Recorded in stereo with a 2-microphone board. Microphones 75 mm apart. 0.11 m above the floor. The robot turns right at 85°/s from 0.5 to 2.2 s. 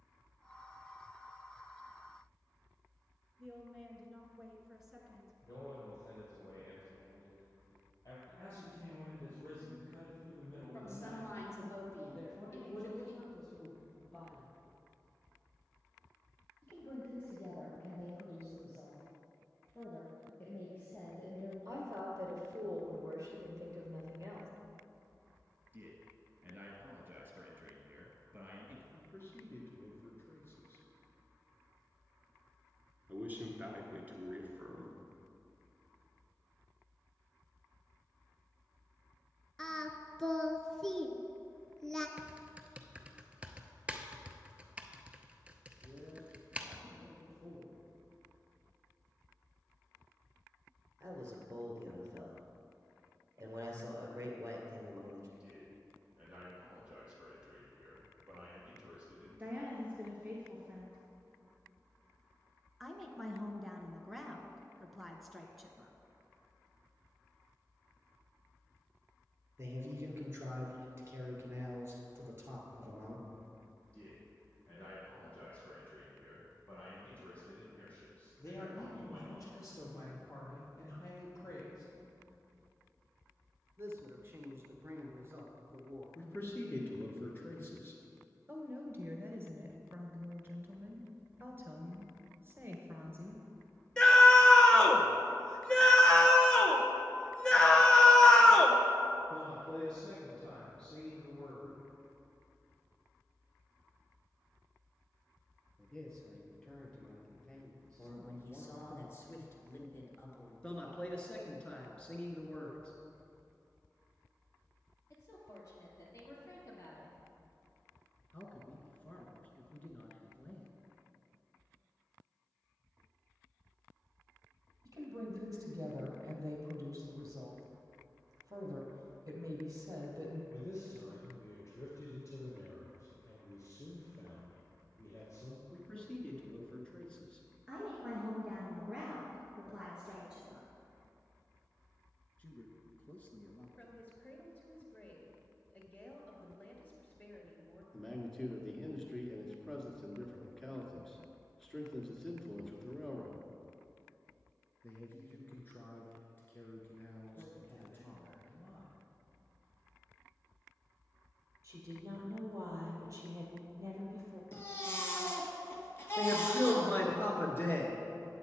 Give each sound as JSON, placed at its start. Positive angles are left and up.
{"t": 3.4, "sound": "a woman speaking", "side_deg": -10, "distance_m": 1.4}
{"t": 5.4, "sound": "a man speaking", "side_deg": 55, "distance_m": 3.0}
{"t": 8.3, "sound": "a man speaking", "side_deg": 30, "distance_m": 3.5}
{"t": 10.7, "sound": "a woman speaking", "side_deg": 40, "distance_m": 2.5}
{"t": 12.1, "sound": "a man speaking", "side_deg": 10, "distance_m": 3.0}
{"t": 16.6, "sound": "a woman speaking", "side_deg": 25, "distance_m": 1.9}
{"t": 21.6, "sound": "a woman speaking", "side_deg": -45, "distance_m": 2.5}
{"t": 25.7, "sound": "a man speaking", "side_deg": -25, "distance_m": 1.5}
{"t": 28.9, "sound": "a man speaking", "side_deg": 35, "distance_m": 1.8}
{"t": 33.1, "sound": "a man speaking", "side_deg": -25, "distance_m": 1.3}
{"t": 39.6, "sound": "singing", "side_deg": 5, "distance_m": 0.7}
{"t": 42.2, "sound": "typing on a keyboard", "side_deg": -20, "distance_m": 0.6}
{"t": 45.8, "sound": "a man speaking", "side_deg": 0, "distance_m": 2.5}
{"t": 51.0, "sound": "a man speaking", "side_deg": -45, "distance_m": 2.0}
{"t": 55.4, "sound": "a man speaking", "side_deg": -20, "distance_m": 3.5}
{"t": 59.4, "sound": "a woman speaking", "side_deg": -20, "distance_m": 1.5}
{"t": 62.8, "sound": "a woman speaking", "side_deg": 0, "distance_m": 1.1}
{"t": 69.6, "sound": "a man speaking", "side_deg": -35, "distance_m": 2.5}
{"t": 73.9, "sound": "a man speaking", "side_deg": 20, "distance_m": 3.5}
{"t": 78.4, "sound": "a man speaking", "side_deg": 40, "distance_m": 2.5}
{"t": 83.8, "sound": "a man speaking", "side_deg": -35, "distance_m": 1.4}
{"t": 86.2, "sound": "a man speaking", "side_deg": 30, "distance_m": 2.0}
{"t": 88.5, "sound": "a woman speaking", "side_deg": -30, "distance_m": 1.4}
{"t": 94.0, "sound": "a scream", "side_deg": 15, "distance_m": 1.2}
{"t": 99.3, "sound": "a man speaking", "side_deg": 15, "distance_m": 3.5}
{"t": 105.8, "sound": "a man speaking", "side_deg": 10, "distance_m": 2.5}
{"t": 108.0, "sound": "a man speaking", "side_deg": 35, "distance_m": 1.7}
{"t": 110.6, "sound": "a man speaking", "side_deg": 15, "distance_m": 1.3}
{"t": 115.1, "sound": "a woman speaking", "side_deg": 40, "distance_m": 2.5}
{"t": 118.3, "sound": "a man speaking", "side_deg": 20, "distance_m": 1.2}
{"t": 124.8, "sound": "a woman speaking", "side_deg": -50, "distance_m": 2.5}
{"t": 130.5, "sound": "a man speaking", "side_deg": 40, "distance_m": 2.0}
{"t": 135.7, "sound": "a man speaking", "side_deg": 15, "distance_m": 1.6}
{"t": 137.7, "sound": "a woman speaking", "side_deg": -10, "distance_m": 1.8}
{"t": 142.4, "sound": "a man speaking", "side_deg": 20, "distance_m": 1.1}
{"t": 143.8, "sound": "a woman speaking", "side_deg": 15, "distance_m": 1.6}
{"t": 147.9, "sound": "a man speaking", "side_deg": 5, "distance_m": 1.4}
{"t": 154.8, "sound": "a man speaking", "side_deg": 30, "distance_m": 1.2}
{"t": 157.3, "sound": "a man speaking", "side_deg": 30, "distance_m": 1.8}
{"t": 161.6, "sound": "a woman speaking", "side_deg": -45, "distance_m": 2.5}
{"t": 164.5, "sound": "a baby crying", "side_deg": 35, "distance_m": 1.6}
{"t": 166.2, "sound": "a man speaking", "side_deg": 30, "distance_m": 1.4}